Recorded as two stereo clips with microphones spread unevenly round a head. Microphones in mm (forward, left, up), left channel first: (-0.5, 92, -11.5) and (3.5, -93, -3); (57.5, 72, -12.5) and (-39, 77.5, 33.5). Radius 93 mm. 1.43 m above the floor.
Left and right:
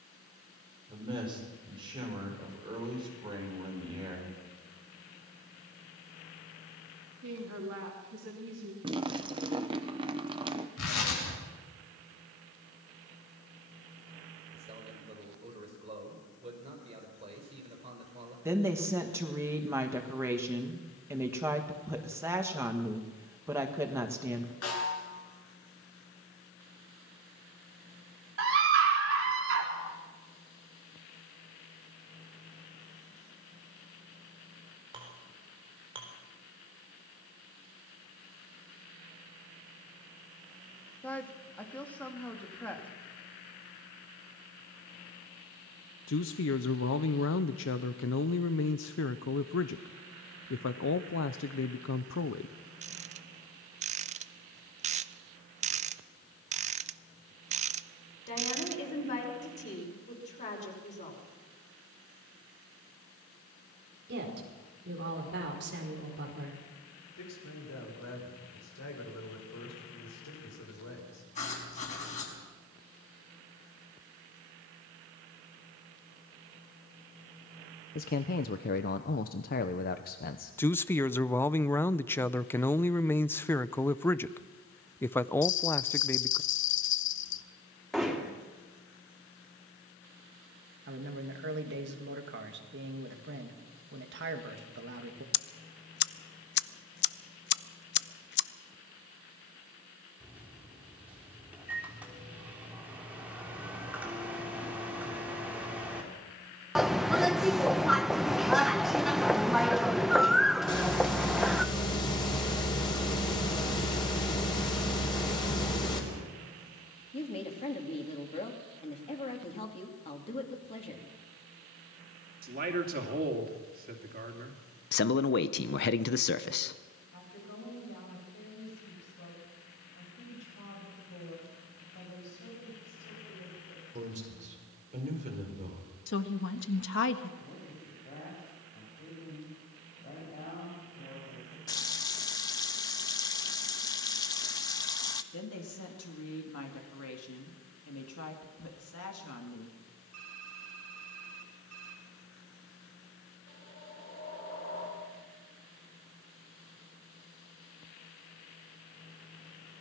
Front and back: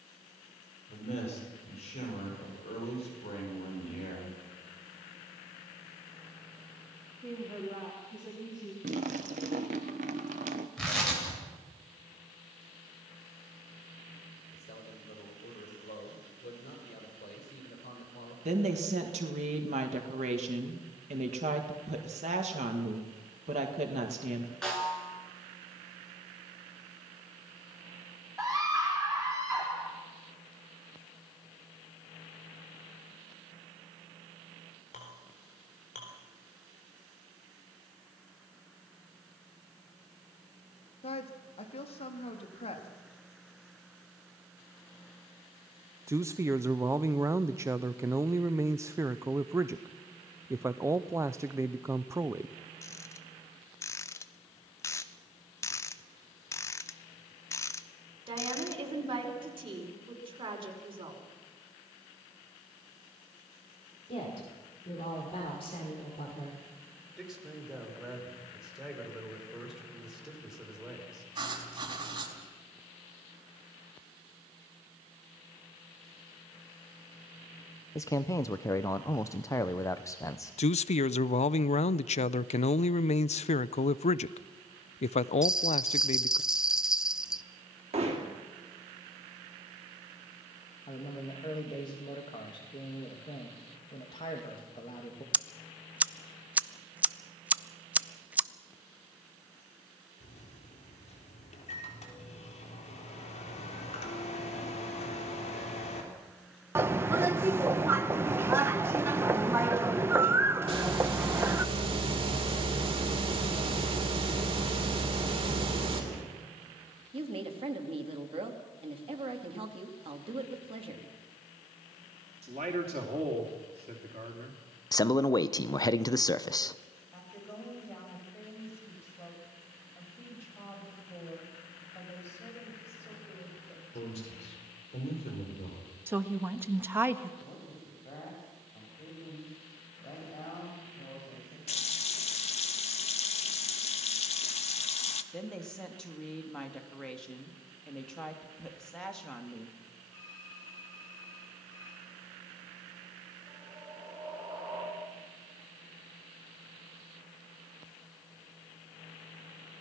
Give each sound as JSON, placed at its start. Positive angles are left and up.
{"t": 0.9, "sound": "a man speaking", "azimuth_deg": -25, "distance_m": 6.0}
{"t": 7.2, "sound": "a woman speaking", "azimuth_deg": -90, "distance_m": 3.5}
{"t": 8.8, "sound": "a splash", "azimuth_deg": -155, "distance_m": 1.0}
{"t": 10.8, "sound": "tearing paper", "azimuth_deg": 80, "distance_m": 8.5}
{"t": 14.5, "sound": "a man speaking", "azimuth_deg": -30, "distance_m": 5.0}
{"t": 18.4, "sound": "a woman speaking", "azimuth_deg": -165, "distance_m": 1.7}
{"t": 24.6, "sound": "a snare drum", "azimuth_deg": 85, "distance_m": 8.0}
{"t": 28.4, "sound": "a scream", "azimuth_deg": -95, "distance_m": 4.0}
{"t": 34.9, "sound": "a clink", "azimuth_deg": -25, "distance_m": 3.5}
{"t": 41.0, "sound": "a woman speaking", "azimuth_deg": 10, "distance_m": 2.5}
{"t": 46.1, "sound": "a man speaking", "azimuth_deg": 105, "distance_m": 0.7}
{"t": 52.8, "sound": "a rattle", "azimuth_deg": -35, "distance_m": 0.5}
{"t": 58.3, "sound": "a woman speaking", "azimuth_deg": 145, "distance_m": 5.0}
{"t": 64.1, "sound": "a woman speaking", "azimuth_deg": -55, "distance_m": 5.0}
{"t": 67.2, "sound": "a man speaking", "azimuth_deg": 95, "distance_m": 6.5}
{"t": 71.3, "sound": "writing", "azimuth_deg": 145, "distance_m": 5.0}
{"t": 78.0, "sound": "a man speaking", "azimuth_deg": 50, "distance_m": 0.8}
{"t": 80.6, "sound": "a man speaking", "azimuth_deg": 10, "distance_m": 0.6}
{"t": 85.4, "sound": "a bell", "azimuth_deg": 110, "distance_m": 0.7}
{"t": 87.9, "sound": "hammering", "azimuth_deg": 180, "distance_m": 3.0}
{"t": 90.9, "sound": "a man speaking", "azimuth_deg": -55, "distance_m": 2.5}
{"t": 95.3, "sound": "ticking", "azimuth_deg": 120, "distance_m": 0.6}
{"t": 100.2, "sound": "a microwave", "azimuth_deg": -5, "distance_m": 3.5}
{"t": 106.8, "sound": "a bird", "azimuth_deg": -175, "distance_m": 0.6}
{"t": 110.7, "sound": "a hiss", "azimuth_deg": 160, "distance_m": 3.5}
{"t": 117.1, "sound": "a woman speaking", "azimuth_deg": 150, "distance_m": 3.0}
{"t": 122.4, "sound": "a man speaking", "azimuth_deg": -135, "distance_m": 2.5}
{"t": 124.9, "sound": "a man speaking", "azimuth_deg": 55, "distance_m": 0.7}
{"t": 127.1, "sound": "a woman speaking", "azimuth_deg": 65, "distance_m": 8.5}
{"t": 133.9, "sound": "a man speaking", "azimuth_deg": -35, "distance_m": 5.0}
{"t": 136.1, "sound": "a woman speaking", "azimuth_deg": 115, "distance_m": 1.5}
{"t": 137.4, "sound": "a man speaking", "azimuth_deg": 40, "distance_m": 6.0}
{"t": 141.7, "sound": "a running tap", "azimuth_deg": 20, "distance_m": 1.0}
{"t": 145.3, "sound": "a woman speaking", "azimuth_deg": 85, "distance_m": 2.0}
{"t": 150.1, "sound": "typing on a keyboard", "azimuth_deg": -75, "distance_m": 3.5}
{"t": 153.5, "sound": "a whoosh", "azimuth_deg": 125, "distance_m": 8.0}